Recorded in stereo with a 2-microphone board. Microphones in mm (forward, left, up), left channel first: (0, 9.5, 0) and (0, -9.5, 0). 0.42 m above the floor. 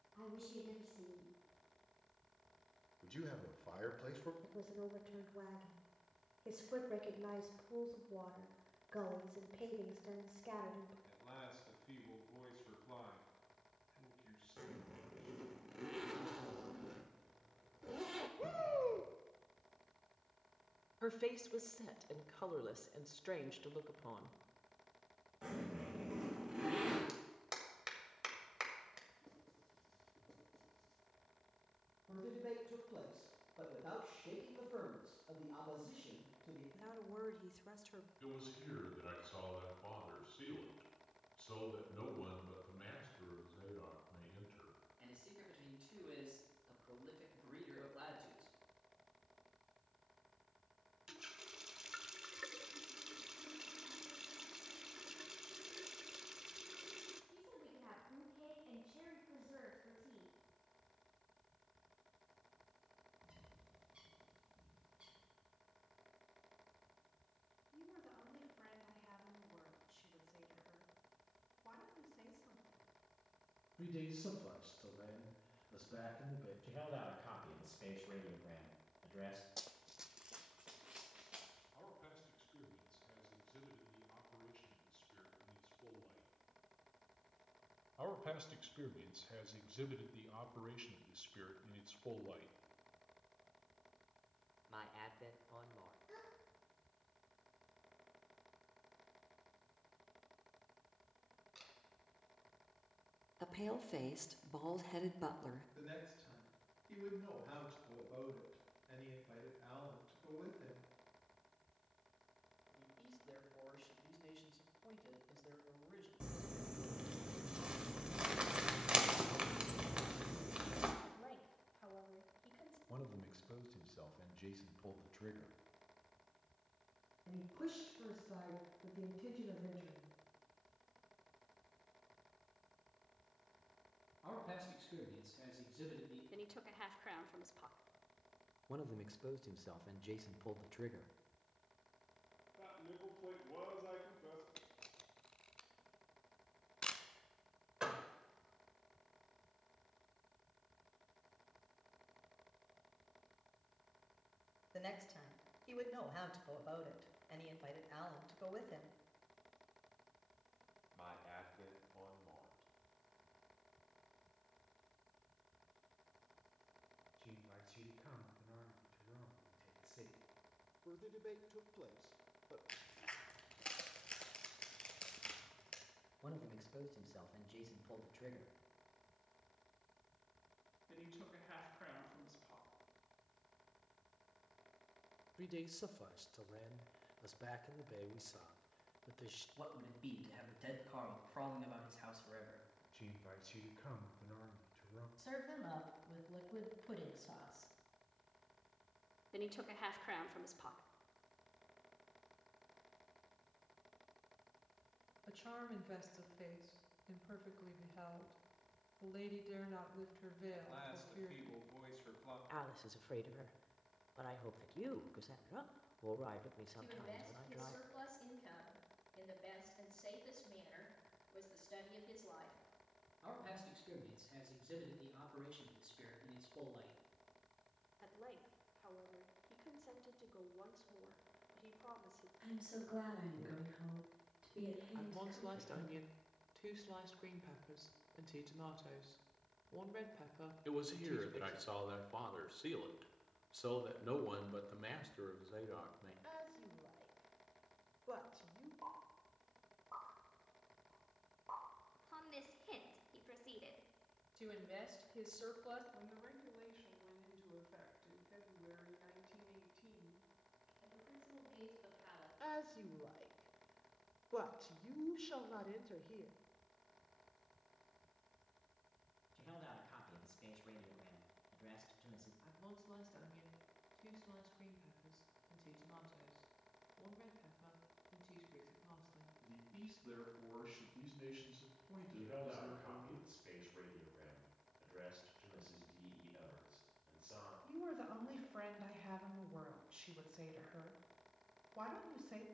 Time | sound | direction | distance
0.1 | a woman speaking | centre (ahead or behind) | 5.5 m
3.0 | a man speaking | 35° left (ahead or behind) | 1.5 m
4.4 | a woman speaking | 50° right (ahead or behind) | 1.4 m
11.1 | a man speaking | 45° left (ahead or behind) | 2.5 m
14.6 | a zipper | 25° right (ahead or behind) | 1.1 m
18.4 | a shout | 35° left (ahead or behind) | 1.1 m
21.0 | a woman speaking | 20° left (ahead or behind) | 1.0 m
25.4 | a zipper | 55° right (ahead or behind) | 7.5 m
27.1 | a clap | 30° right (ahead or behind) | 1.9 m
29.2 | writing | 15° left (ahead or behind) | 6.5 m
32.1 | a man speaking | 60° right (ahead or behind) | 2.5 m
36.7 | a woman speaking | 10° left (ahead or behind) | 0.9 m
38.2 | a man speaking | 60° left (ahead or behind) | 5.5 m
45.0 | a man speaking | 75° right (ahead or behind) | 6 m
51.1 | a running tap | 25° right (ahead or behind) | 0.6 m
57.3 | a woman speaking | 65° right (ahead or behind) | 4 m
63.2 | a bird | 70° right (ahead or behind) | 4 m
67.7 | a woman speaking | 15° right (ahead or behind) | 4 m
73.8 | a man speaking | 60° left (ahead or behind) | 4 m
76.6 | a man speaking | centre (ahead or behind) | 2 m
79.6 | running footsteps | 15° left (ahead or behind) | 0.8 m
81.7 | a man speaking | 50° left (ahead or behind) | 6 m
88.0 | a man speaking | 55° right (ahead or behind) | 1.4 m
94.7 | a man speaking | 15° right (ahead or behind) | 1.0 m
96.1 | a gasp | 20° left (ahead or behind) | 2.5 m
101.5 | a camera shutter | 10° right (ahead or behind) | 2.5 m
103.4 | a woman speaking | 5° left (ahead or behind) | 0.8 m
105.8 | a woman speaking | 35° right (ahead or behind) | 7 m
112.7 | a man speaking | centre (ahead or behind) | 2.5 m
116.2 | crumpling | 55° right (ahead or behind) | 1.5 m
121.0 | a woman speaking | 50° left (ahead or behind) | 2.5 m
122.9 | a man speaking | 30° left (ahead or behind) | 1.7 m
127.3 | a woman speaking | 5° right (ahead or behind) | 3.5 m
134.2 | a man speaking | 20° right (ahead or behind) | 3.5 m
136.3 | a woman speaking | 25° right (ahead or behind) | 0.8 m
138.7 | a man speaking | 10° right (ahead or behind) | 0.8 m
142.6 | a man speaking | 25° left (ahead or behind) | 6.5 m
144.6 | a camera shutter | 55° left (ahead or behind) | 0.7 m
147.8 | a door slam | 45° right (ahead or behind) | 1.3 m
154.7 | a woman speaking | 5° left (ahead or behind) | 1.7 m
160.9 | a man speaking | 10° right (ahead or behind) | 2.5 m
167.2 | a man speaking | 30° right (ahead or behind) | 1.5 m
170.8 | a man speaking | 20° right (ahead or behind) | 0.9 m
172.7 | a crack | 65° left (ahead or behind) | 1.5 m
176.2 | a man speaking | 10° right (ahead or behind) | 2 m
180.9 | a woman speaking | 5° right (ahead or behind) | 5 m
185.4 | a man speaking | 5° right (ahead or behind) | 0.8 m
189.6 | a man speaking | 60° right (ahead or behind) | 3 m
192.9 | a man speaking | 25° left (ahead or behind) | 1.1 m
195.2 | a woman speaking | 10° left (ahead or behind) | 3 m
199.3 | a woman speaking | 5° left (ahead or behind) | 1.1 m
205.3 | a woman speaking | 5° right (ahead or behind) | 2 m
210.5 | a man speaking | 25° left (ahead or behind) | 2.5 m
212.5 | a woman speaking | 10° left (ahead or behind) | 0.9 m
216.8 | a woman speaking | 40° left (ahead or behind) | 4 m
223.2 | a man speaking | 55° right (ahead or behind) | 5.5 m
228.0 | a woman speaking | 5° left (ahead or behind) | 1.4 m
232.4 | a woman speaking | 60° right (ahead or behind) | 7.5 m
234.9 | a woman speaking | 15° right (ahead or behind) | 1.3 m
240.7 | a man speaking | 15° right (ahead or behind) | 1.0 m
246.2 | a woman speaking | 45° right (ahead or behind) | 1.4 m
248.8 | a pop | 65° right (ahead or behind) | 5.5 m
251.9 | a woman speaking | 20° left (ahead or behind) | 1.1 m
254.4 | a woman speaking | 35° right (ahead or behind) | 3 m
255.9 | a woman speaking | 45° right (ahead or behind) | 3.5 m
260.8 | a woman speaking | 60° right (ahead or behind) | 6.5 m
262.4 | a woman speaking | 20° left (ahead or behind) | 1.0 m
269.4 | a man speaking | 35° left (ahead or behind) | 4 m
272.4 | a woman speaking | 30° left (ahead or behind) | 3.5 m
279.4 | a man speaking | 50° right (ahead or behind) | 4 m
282.1 | a man speaking | 75° right (ahead or behind) | 7 m
287.6 | a woman speaking | 55° right (ahead or behind) | 2 m